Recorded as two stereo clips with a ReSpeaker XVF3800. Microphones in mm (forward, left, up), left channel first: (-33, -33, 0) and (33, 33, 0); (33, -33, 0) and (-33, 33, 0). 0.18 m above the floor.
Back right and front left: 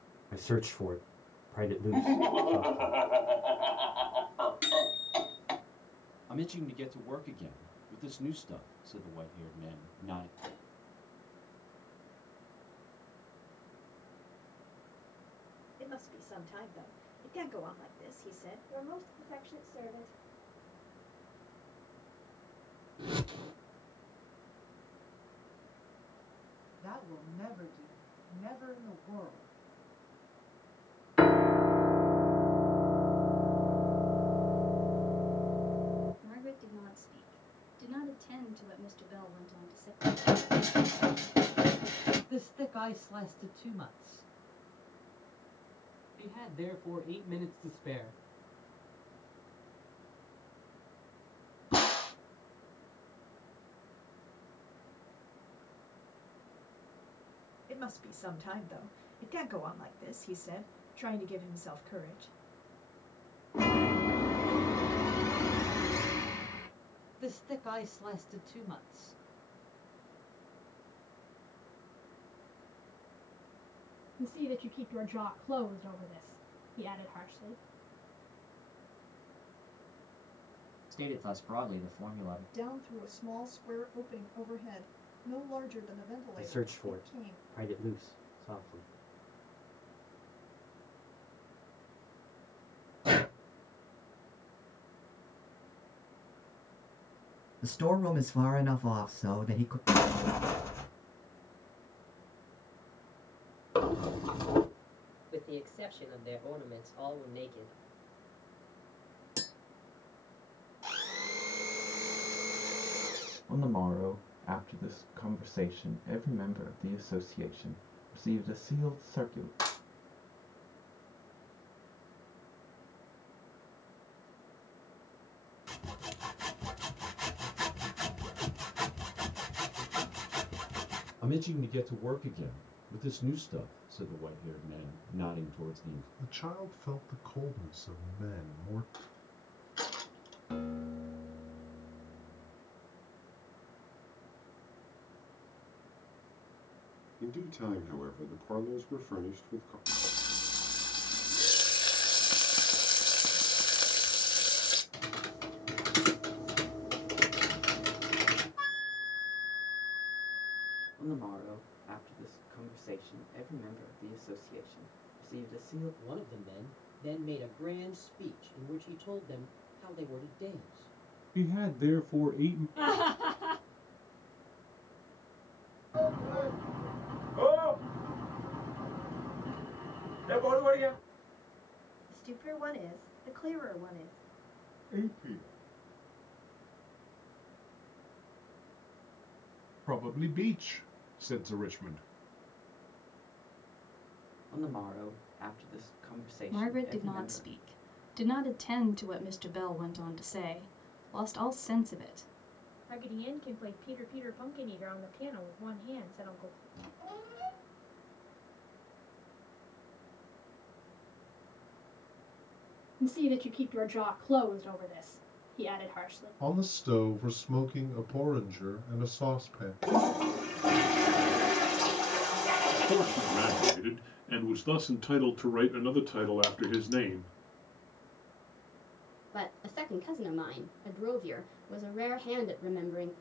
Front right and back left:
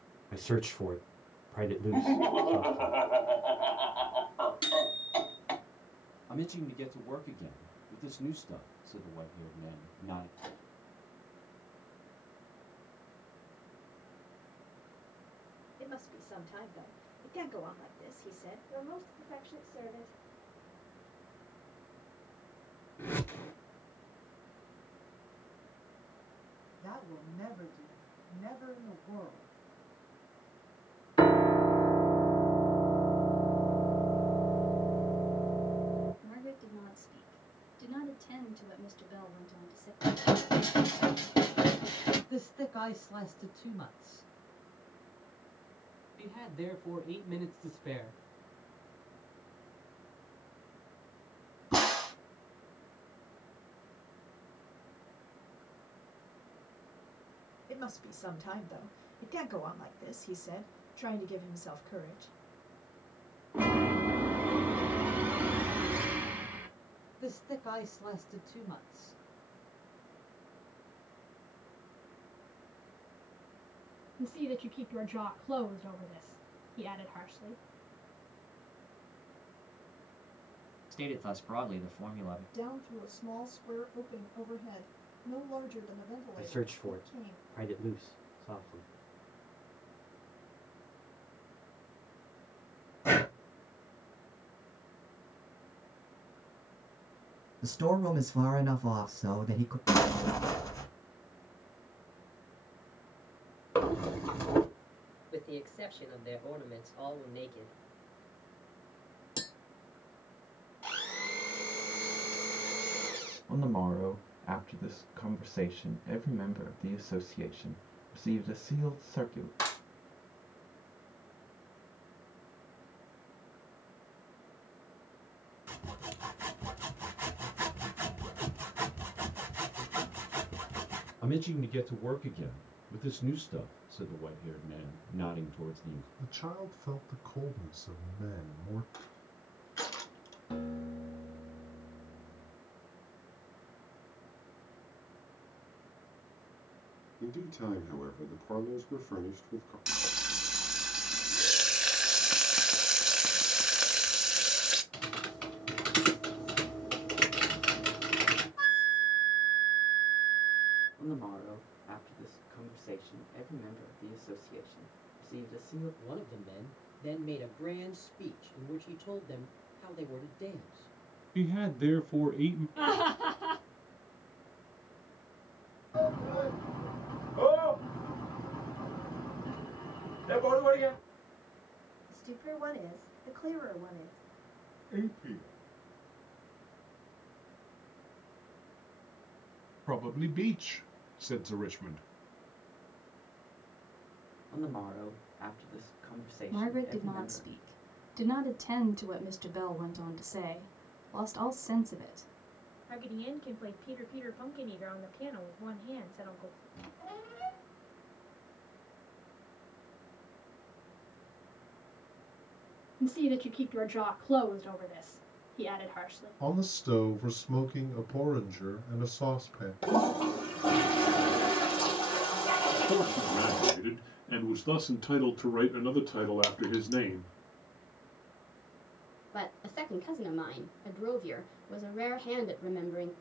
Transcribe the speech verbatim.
I searched for it, pried it loose. I'm itching to get to work again with this new stuff, said the white-haired man, nodding. It must be some time, though. It can't go on like this, he said. Your most affectionate servant. That will never do. Never in the world. Margaret did not speak, did not attend to what Mister Bell went on to say. This thick ice lasted two months. We had therefore eight minutes to spare. It must be some time, though. It can't go on like this, he said, trying to give himself courage. This thick ice lasted two months. And see that you keep your jaw closed over this, he added harshly. Stated thus broadly, the formula down through a small square opening overhead, no larger than a ventilator. I searched for it, came. Pried it loose, softly. The storeroom is far enough off so that he could... With the exception of their ornaments, all were naked. On the morrow, after this conversation, every member of the association received a sealed circular. I'm itching to get to work again with this new stuff, said the white-haired man, nodding towards the ink. The child felt the coldness of men more... In due time, however, the parlors were furnished with carpets. On the morrow, after this conversation, every member of the association received a sealed... One of the men then made a grand speech in which he told them how they were to dance. We had therefore eight... The stupider one is, the clearer one is. eight p m Probably beach, said Sir Richmond. On the morrow, after this conversation... Margaret did not member... speak, did not attend to what Mister Bell went on to say, lost all sense of it. Raggedy Ann can play Peter Peter Pumpkin Eater on the piano with one hand, said Uncle... And see that you keep your jaw closed over this, he added harshly. On the stove were smoking a porringer and a saucepan. The horse was maculated, and was thus entitled to write another title after his name. But a second cousin of mine, a drovier, was a rare hand at remembering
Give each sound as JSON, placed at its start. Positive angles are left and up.
{"t": 0.3, "sound": "a man speaking", "azimuth_deg": -125, "distance_m": 1.4}
{"t": 1.9, "sound": "laughter", "azimuth_deg": -80, "distance_m": 1.0}
{"t": 4.6, "sound": "a microwave", "azimuth_deg": -25, "distance_m": 2.0}
{"t": 6.3, "sound": "a man speaking", "azimuth_deg": -55, "distance_m": 1.2}
{"t": 10.4, "sound": "a microwave", "azimuth_deg": -95, "distance_m": 1.1}
{"t": 15.8, "sound": "a woman speaking", "azimuth_deg": -80, "distance_m": 2.0}
{"t": 18.7, "sound": "a woman speaking", "azimuth_deg": -85, "distance_m": 2.0}
{"t": 23.0, "sound": "a whoosh", "azimuth_deg": 20, "distance_m": 0.6}
{"t": 26.8, "sound": "a woman speaking", "azimuth_deg": -30, "distance_m": 2.5}
{"t": 31.2, "sound": "a piano", "azimuth_deg": -45, "distance_m": 3.0}
{"t": 36.2, "sound": "a woman speaking", "azimuth_deg": -30, "distance_m": 2.0}
{"t": 40.0, "sound": "dishes clattering", "azimuth_deg": -10, "distance_m": 1.7}
{"t": 42.3, "sound": "a man speaking", "azimuth_deg": -20, "distance_m": 2.0}
{"t": 46.2, "sound": "a man speaking", "azimuth_deg": -155, "distance_m": 1.6}
{"t": 51.7, "sound": "a crack", "azimuth_deg": -130, "distance_m": 1.2}
{"t": 57.7, "sound": "a woman speaking", "azimuth_deg": -75, "distance_m": 2.0}
{"t": 63.5, "sound": "a chime", "azimuth_deg": -165, "distance_m": 0.8}
{"t": 67.2, "sound": "a man speaking", "azimuth_deg": -45, "distance_m": 1.3}
{"t": 74.2, "sound": "a woman speaking", "azimuth_deg": 60, "distance_m": 1.4}
{"t": 80.9, "sound": "a man speaking", "azimuth_deg": 35, "distance_m": 1.4}
{"t": 82.5, "sound": "a woman speaking", "azimuth_deg": -50, "distance_m": 3.0}
{"t": 86.4, "sound": "a man speaking", "azimuth_deg": -110, "distance_m": 1.8}
{"t": 93.0, "sound": "breathing", "azimuth_deg": 20, "distance_m": 1.2}
{"t": 97.6, "sound": "a man speaking", "azimuth_deg": 160, "distance_m": 1.4}
{"t": 99.9, "sound": "an explosion", "azimuth_deg": -85, "distance_m": 0.9}
{"t": 103.8, "sound": "breathing", "azimuth_deg": -105, "distance_m": 1.7}
{"t": 105.3, "sound": "a man speaking", "azimuth_deg": -95, "distance_m": 2.0}
{"t": 109.4, "sound": "tapping", "azimuth_deg": -10, "distance_m": 0.6}
{"t": 110.8, "sound": "a blender", "azimuth_deg": 15, "distance_m": 1.7}
{"t": 113.5, "sound": "a man speaking", "azimuth_deg": 55, "distance_m": 1.2}
{"t": 119.6, "sound": "a clap", "azimuth_deg": -95, "distance_m": 2.0}
{"t": 125.7, "sound": "sawing", "azimuth_deg": 125, "distance_m": 0.6}
{"t": 131.2, "sound": "a man speaking", "azimuth_deg": 10, "distance_m": 1.9}
{"t": 136.2, "sound": "a man speaking", "azimuth_deg": 155, "distance_m": 1.3}
{"t": 138.9, "sound": "crushing", "azimuth_deg": -95, "distance_m": 1.0}
{"t": 140.5, "sound": "a guitar", "azimuth_deg": -45, "distance_m": 3.0}
{"t": 147.2, "sound": "a man speaking", "azimuth_deg": -80, "distance_m": 1.2}
{"t": 149.9, "sound": "frying", "azimuth_deg": -145, "distance_m": 0.5}
{"t": 154.9, "sound": "typing on a keyboard", "azimuth_deg": -115, "distance_m": 1.8}
{"t": 158.6, "sound": "a flute", "azimuth_deg": -95, "distance_m": 2.5}
{"t": 161.0, "sound": "a man speaking", "azimuth_deg": -95, "distance_m": 2.0}
{"t": 166.0, "sound": "a man speaking", "azimuth_deg": -5, "distance_m": 1.6}
{"t": 171.3, "sound": "a man speaking", "azimuth_deg": 50, "distance_m": 1.3}
{"t": 172.8, "sound": "laughter", "azimuth_deg": -110, "distance_m": 1.7}
{"t": 175.9, "sound": "a shout", "azimuth_deg": -15, "distance_m": 1.9}
{"t": 182.1, "sound": "a woman speaking", "azimuth_deg": 150, "distance_m": 1.3}
{"t": 184.9, "sound": "a man speaking", "azimuth_deg": 30, "distance_m": 1.6}
{"t": 189.9, "sound": "a man speaking", "azimuth_deg": 70, "distance_m": 1.1}
{"t": 194.5, "sound": "a man speaking", "azimuth_deg": -55, "distance_m": 1.7}
{"t": 196.5, "sound": "a woman speaking", "azimuth_deg": 145, "distance_m": 1.2}
{"t": 202.9, "sound": "a woman speaking", "azimuth_deg": -100, "distance_m": 1.9}
{"t": 206.8, "sound": "a squeak", "azimuth_deg": 20, "distance_m": 1.4}
{"t": 213.0, "sound": "a woman speaking", "azimuth_deg": -100, "distance_m": 1.7}
{"t": 216.4, "sound": "a man speaking", "azimuth_deg": -15, "distance_m": 2.0}
{"t": 219.8, "sound": "a toilet flushing", "azimuth_deg": -40, "distance_m": 2.0}
{"t": 222.7, "sound": "a man speaking", "azimuth_deg": -60, "distance_m": 2.0}
{"t": 226.4, "sound": "dripping", "azimuth_deg": 10, "distance_m": 0.7}
{"t": 229.3, "sound": "a woman speaking", "azimuth_deg": -95, "distance_m": 2.5}